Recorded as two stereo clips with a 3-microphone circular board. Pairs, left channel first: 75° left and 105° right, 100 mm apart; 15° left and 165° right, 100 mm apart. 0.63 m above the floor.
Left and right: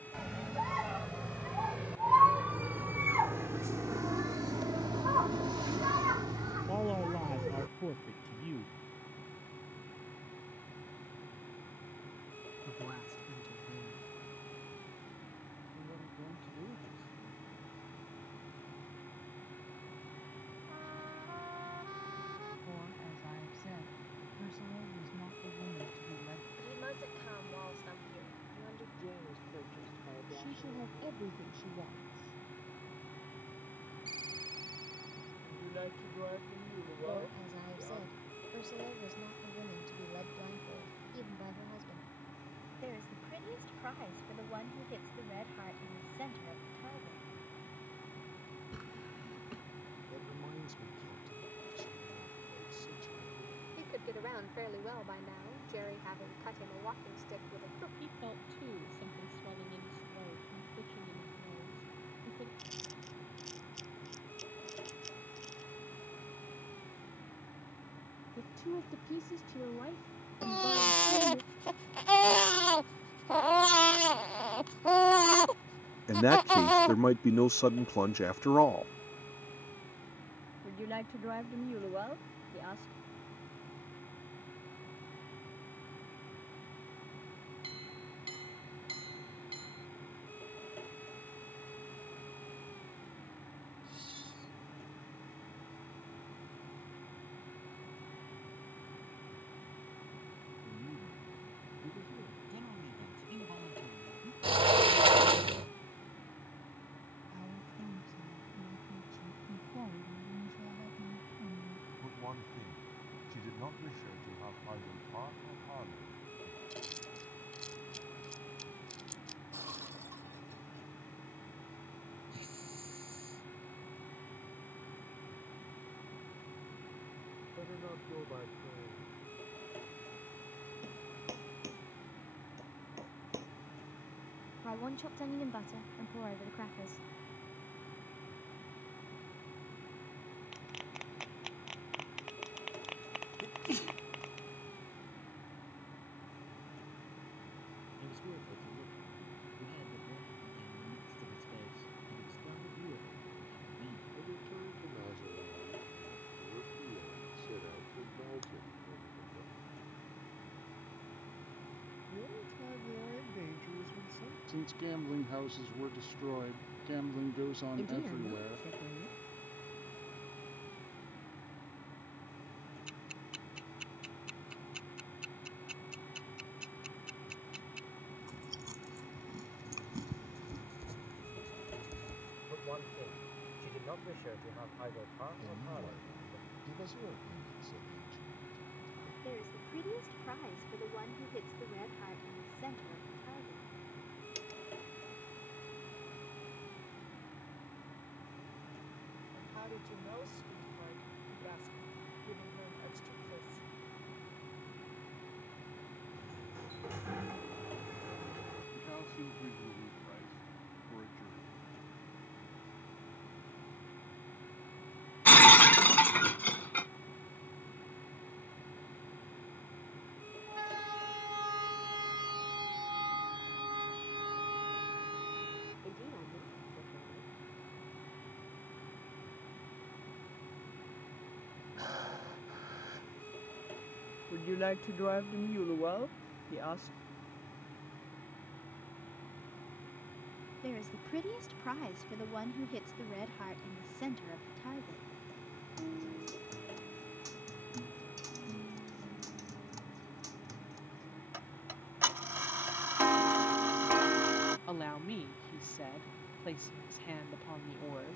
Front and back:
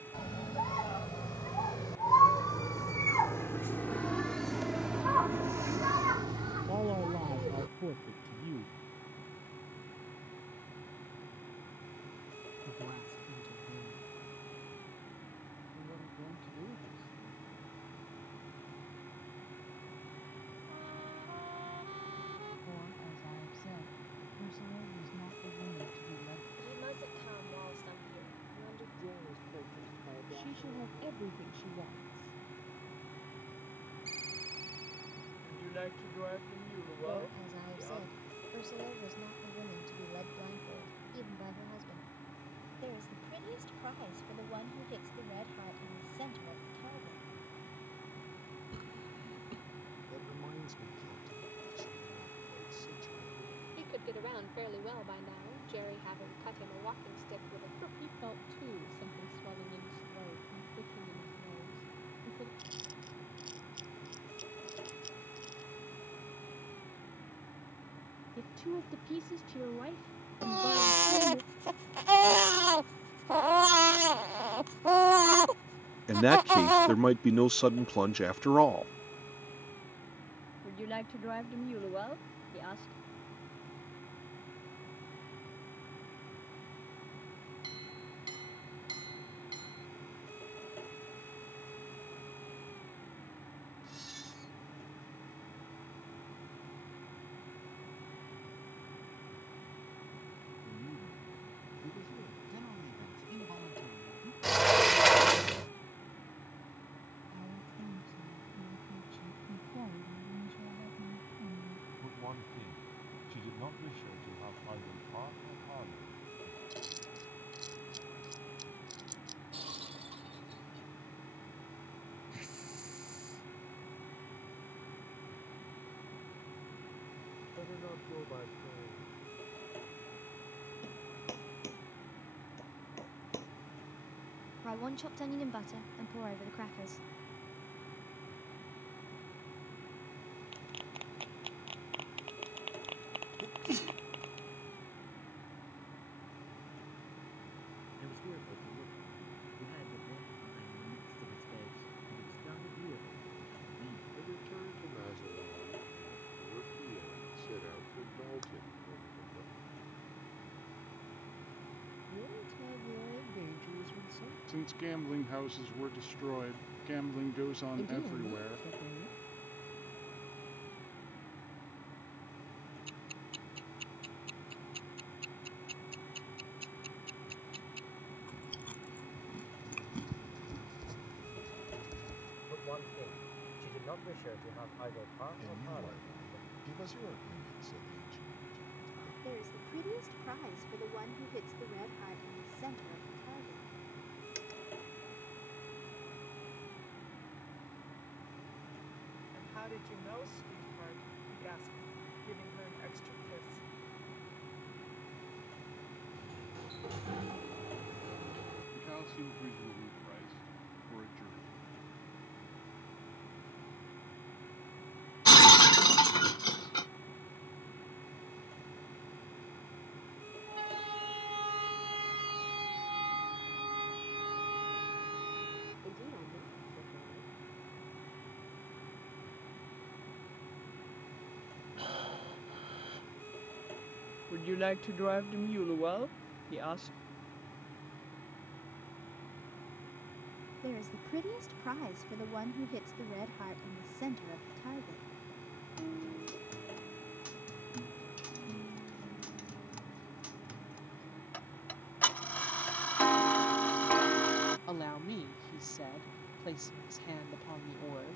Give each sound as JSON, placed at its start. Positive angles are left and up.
{"t": 0.1, "sound": "a scream", "azimuth_deg": -20}
{"t": 6.7, "sound": "a man speaking", "azimuth_deg": 160}
{"t": 12.7, "sound": "a man speaking", "azimuth_deg": 170}
{"t": 15.8, "sound": "a man speaking", "azimuth_deg": -125}
{"t": 20.7, "sound": "a trumpet", "azimuth_deg": -155}
{"t": 22.7, "sound": "a woman speaking", "azimuth_deg": -25}
{"t": 26.6, "sound": "a woman speaking", "azimuth_deg": 180}
{"t": 29.0, "sound": "a woman speaking", "azimuth_deg": 150}
{"t": 30.3, "sound": "a woman speaking", "azimuth_deg": -145}
{"t": 34.1, "sound": "a ringtone", "azimuth_deg": -140}
{"t": 35.4, "sound": "a woman speaking", "azimuth_deg": -75}
{"t": 37.0, "sound": "a woman speaking", "azimuth_deg": -135}
{"t": 42.8, "sound": "a woman speaking", "azimuth_deg": -175}
{"t": 48.7, "sound": "a drawer", "azimuth_deg": 175}
{"t": 50.1, "sound": "a man speaking", "azimuth_deg": -125}
{"t": 53.8, "sound": "a woman speaking", "azimuth_deg": -160}
{"t": 58.0, "sound": "a woman speaking", "azimuth_deg": -115}
{"t": 62.6, "sound": "chewing", "azimuth_deg": 160}
{"t": 68.4, "sound": "a woman speaking", "azimuth_deg": 120}
{"t": 70.4, "sound": "a baby crying", "azimuth_deg": 140}
{"t": 76.1, "sound": "a man speaking", "azimuth_deg": 95}
{"t": 80.6, "sound": "a woman speaking", "azimuth_deg": -55}
{"t": 87.6, "sound": "a clink", "azimuth_deg": -125}
{"t": 93.8, "sound": "a squeak", "azimuth_deg": -75}
{"t": 100.6, "sound": "a man speaking", "azimuth_deg": -30}
{"t": 102.5, "sound": "a man speaking", "azimuth_deg": -120}
{"t": 104.4, "sound": "a sliding door", "azimuth_deg": -75}
{"t": 107.3, "sound": "a woman speaking", "azimuth_deg": -160}
{"t": 112.0, "sound": "a man speaking", "azimuth_deg": -155}
{"t": 116.7, "sound": "chewing", "azimuth_deg": 155}
{"t": 119.5, "sound": "breaking glass", "azimuth_deg": -170}
{"t": 122.3, "sound": "a hiss", "azimuth_deg": -80}
{"t": 127.6, "sound": "a man speaking", "azimuth_deg": -40}
{"t": 130.8, "sound": "hammering", "azimuth_deg": -45}
{"t": 134.6, "sound": "a woman speaking", "azimuth_deg": 100}
{"t": 140.5, "sound": "a clap", "azimuth_deg": 170}
{"t": 143.4, "sound": "a sneeze", "azimuth_deg": 140}
{"t": 148.0, "sound": "a man speaking", "azimuth_deg": -95}
{"t": 154.2, "sound": "a man speaking", "azimuth_deg": -80}
{"t": 158.4, "sound": "a clap", "azimuth_deg": -115}
{"t": 162.1, "sound": "a man speaking", "azimuth_deg": -170}
{"t": 164.5, "sound": "a man speaking", "azimuth_deg": -85}
{"t": 167.8, "sound": "a woman speaking", "azimuth_deg": -20}
{"t": 172.9, "sound": "ticking", "azimuth_deg": 175}
{"t": 178.2, "sound": "chewing", "azimuth_deg": -55}
{"t": 179.7, "sound": "writing", "azimuth_deg": -120}
{"t": 182.5, "sound": "a man speaking", "azimuth_deg": -45}
{"t": 185.4, "sound": "a man speaking", "azimuth_deg": -70}
{"t": 189.2, "sound": "a woman speaking", "azimuth_deg": 140}
{"t": 194.3, "sound": "a dropped coin", "azimuth_deg": -100}
{"t": 199.3, "sound": "a woman speaking", "azimuth_deg": -85}
{"t": 206.2, "sound": "a sliding door", "azimuth_deg": -165}
{"t": 208.7, "sound": "a man speaking", "azimuth_deg": 125}
{"t": 215.2, "sound": "breaking glass", "azimuth_deg": 10}
{"t": 220.5, "sound": "a siren", "azimuth_deg": -155}
{"t": 225.8, "sound": "a woman speaking", "azimuth_deg": 145}
{"t": 231.8, "sound": "breathing", "azimuth_deg": -155}
{"t": 234.3, "sound": "a woman speaking", "azimuth_deg": 95}
{"t": 240.6, "sound": "a woman speaking", "azimuth_deg": 155}
{"t": 245.8, "sound": "a guitar", "azimuth_deg": -100}
{"t": 251.3, "sound": "ticking", "azimuth_deg": -50}
{"t": 254.7, "sound": "a woman speaking", "azimuth_deg": 10}